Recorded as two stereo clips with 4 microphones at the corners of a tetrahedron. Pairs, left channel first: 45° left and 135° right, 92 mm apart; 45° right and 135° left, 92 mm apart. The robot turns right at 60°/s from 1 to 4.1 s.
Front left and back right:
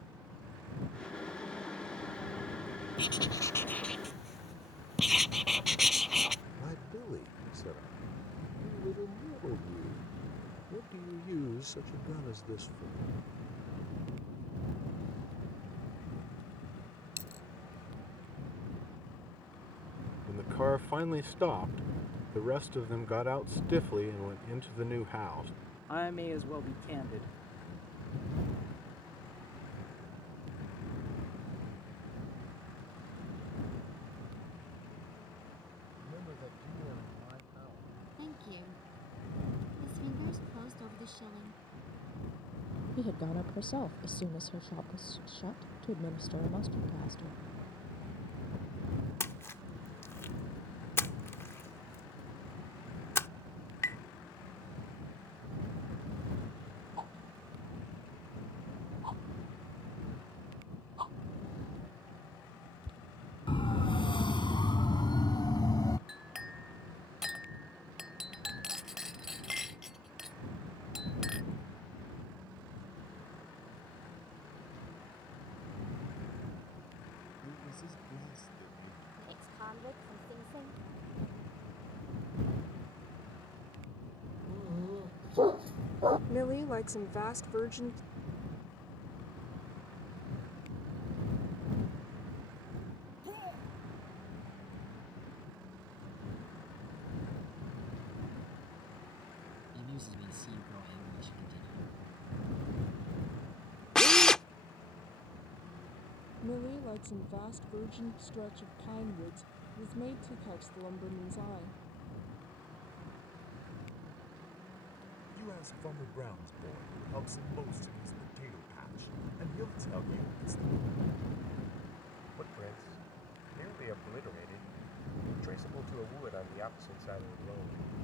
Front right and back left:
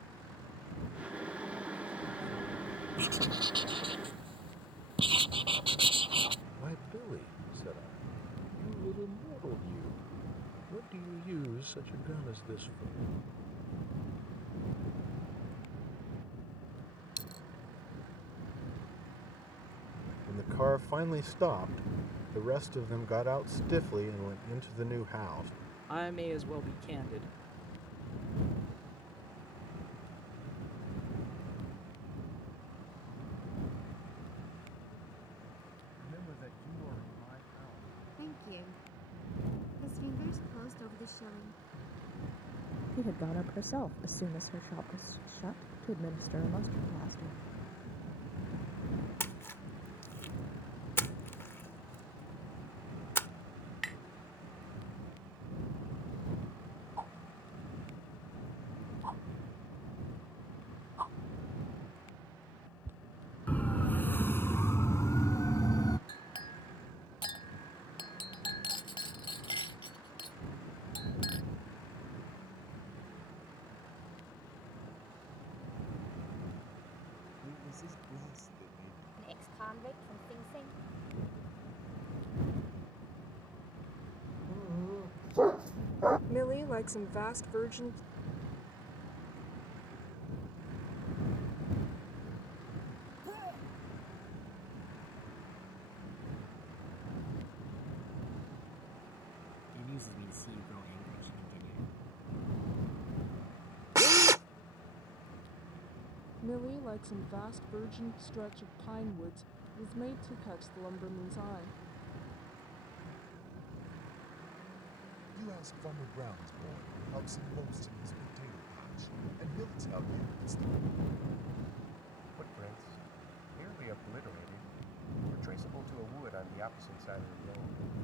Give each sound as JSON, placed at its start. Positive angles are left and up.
{"t": 3.0, "sound": "writing", "azimuth_deg": 70}
{"t": 6.6, "sound": "a man speaking", "azimuth_deg": 70}
{"t": 17.2, "sound": "a dropped coin", "azimuth_deg": -80}
{"t": 20.3, "sound": "a man speaking", "azimuth_deg": 165}
{"t": 25.9, "sound": "a woman speaking", "azimuth_deg": 40}
{"t": 36.0, "sound": "a man speaking", "azimuth_deg": -110}
{"t": 38.2, "sound": "a woman speaking", "azimuth_deg": -105}
{"t": 43.0, "sound": "a woman speaking", "azimuth_deg": 20}
{"t": 49.2, "sound": "a splash", "azimuth_deg": 0}
{"t": 53.8, "sound": "tapping", "azimuth_deg": 40}
{"t": 57.0, "sound": "a whoosh", "azimuth_deg": -160}
{"t": 63.5, "sound": "a siren", "azimuth_deg": 30}
{"t": 66.1, "sound": "a clink", "azimuth_deg": -50}
{"t": 77.4, "sound": "a man speaking", "azimuth_deg": 80}
{"t": 79.2, "sound": "a woman speaking", "azimuth_deg": -125}
{"t": 84.5, "sound": "a dog barking", "azimuth_deg": -150}
{"t": 86.3, "sound": "a woman speaking", "azimuth_deg": 0}
{"t": 93.0, "sound": "a shout", "azimuth_deg": -175}
{"t": 99.7, "sound": "a man speaking", "azimuth_deg": -110}
{"t": 104.0, "sound": "a drill", "azimuth_deg": 125}
{"t": 106.4, "sound": "a woman speaking", "azimuth_deg": 35}
{"t": 115.4, "sound": "a man speaking", "azimuth_deg": 100}
{"t": 122.4, "sound": "a man speaking", "azimuth_deg": 90}